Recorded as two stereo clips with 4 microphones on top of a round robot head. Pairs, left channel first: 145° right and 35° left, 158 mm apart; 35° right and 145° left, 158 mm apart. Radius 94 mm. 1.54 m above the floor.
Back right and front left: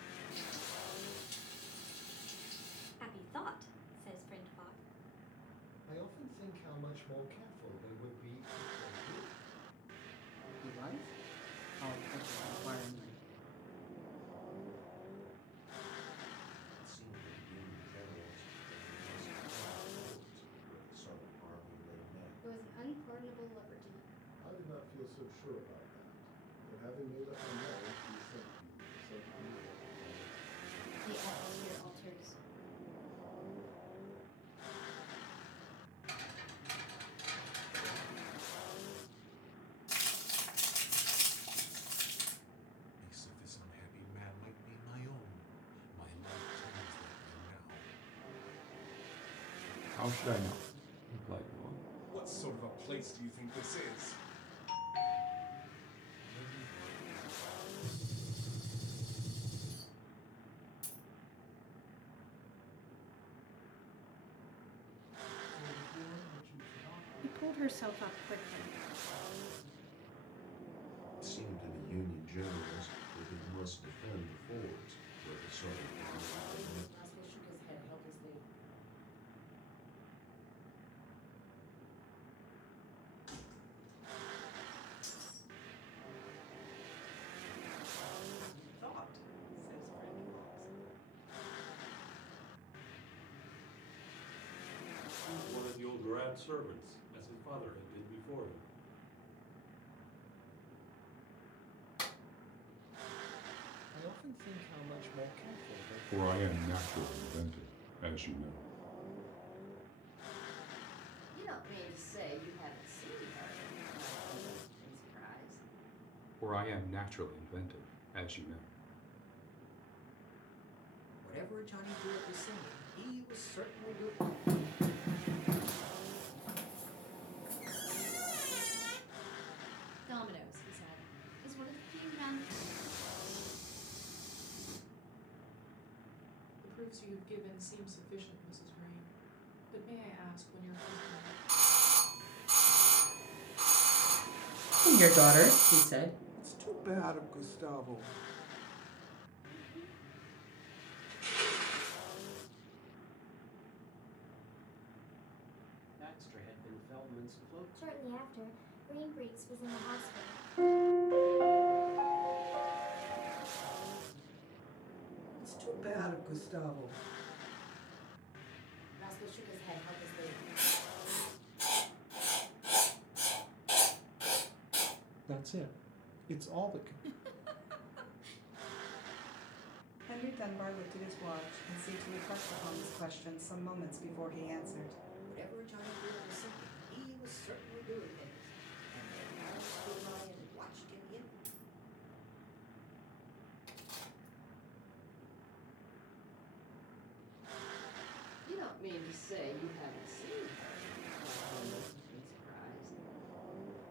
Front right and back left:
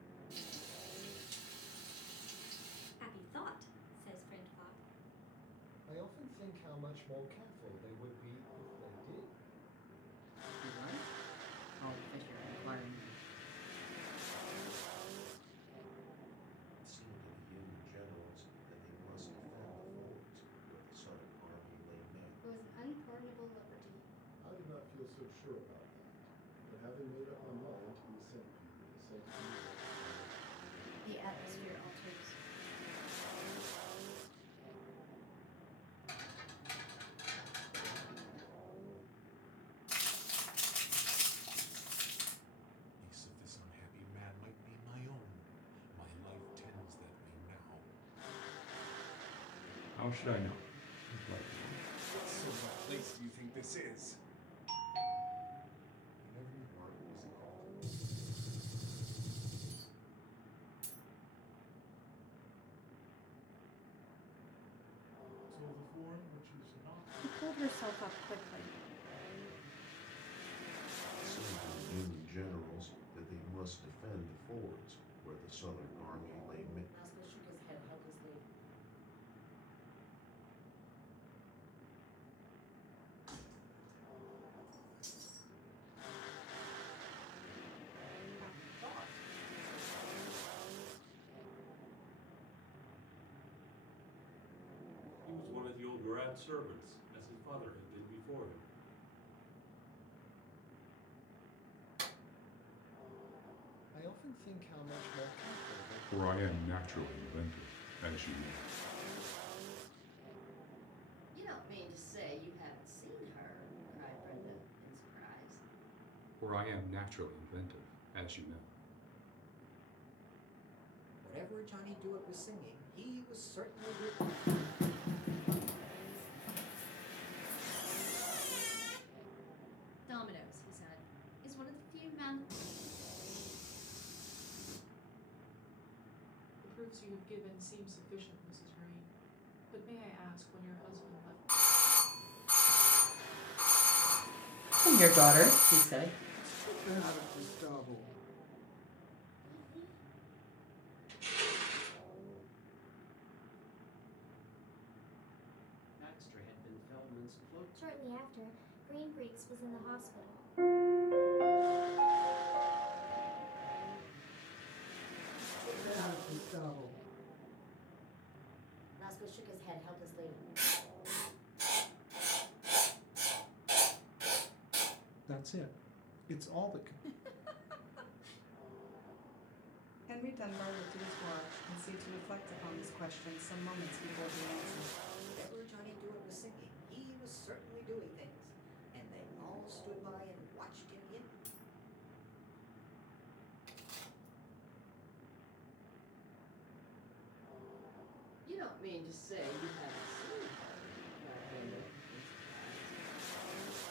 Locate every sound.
0.3 s frying: 170° left, 2.5 m
3.0 s a woman speaking: 60° right, 1.3 m
5.9 s a man speaking: 160° right, 2 m
10.6 s a man speaking: 130° left, 0.9 m
16.8 s a man speaking: 140° left, 2.5 m
22.4 s a woman speaking: 75° right, 0.9 m
24.4 s a man speaking: 120° left, 2 m
31.1 s a woman speaking: 170° left, 0.9 m
36.1 s footsteps: 30° left, 1.9 m; by 38.5 s 45° right, 1.9 m
39.9 s crumpling: 105° right, 1.1 m
43.0 s a man speaking: 175° right, 1.0 m
50.0 s a man speaking: 40° right, 0.6 m
52.1 s a man speaking: 155° left, 1.6 m
54.7 s a doorbell: 165° right, 1.9 m
56.2 s a man speaking: 160° right, 2 m
57.8 s a gunshot: 150° left, 3 m
60.8 s a dropped coin: 150° left, 3.5 m
65.5 s a man speaking: 130° left, 3.5 m
67.2 s a woman speaking: 40° left, 0.7 m
71.2 s a man speaking: 115° right, 1.7 m
76.9 s a woman speaking: straight behind, 2.5 m
83.3 s keys jangling: 150° right, 2 m
88.4 s a woman speaking: 160° right, 1.7 m
95.3 s a man speaking: 160° left, 4 m
102.0 s a clap: 155° left, 3.5 m
103.9 s a man speaking: 5° left, 0.6 m
106.1 s a man speaking: 15° right, 0.5 m
111.3 s a woman speaking: 140° left, 2.5 m
116.4 s a man speaking: 130° left, 1.0 m
121.2 s a man speaking: 155° right, 1.2 m
124.2 s knocking: 65° right, 0.7 m
130.1 s a woman speaking: 5° right, 0.8 m
132.5 s singing: 80° right, 1.2 m
136.6 s a woman speaking: 115° right, 1.4 m
141.5 s a doorbell: 40° left, 0.5 m
144.8 s a woman speaking: 65° left, 1.1 m
146.4 s a woman speaking: 40° right, 0.7 m
149.4 s a child speaking: 25° left, 1.8 m
151.1 s crushing: 135° left, 3 m
156.0 s a man speaking: 35° right, 0.8 m
157.8 s a woman speaking: 140° left, 1.9 m
160.6 s a piano: 95° left, 0.8 m
165.4 s a woman speaking: 125° left, 3.5 m
169.0 s a woman speaking: 155° right, 1.9 m
170.6 s writing: 160° left, 1.5 m
175.3 s a man speaking: 20° right, 0.6 m
177.0 s a giggle: 40° left, 0.6 m
180.1 s a woman speaking: 85° right, 1.0 m
185.3 s a man speaking: 90° left, 1.6 m
191.4 s a dropped coin: 35° left, 2 m
193.7 s a crack: 155° left, 3.5 m
198.4 s a woman speaking: 160° left, 3 m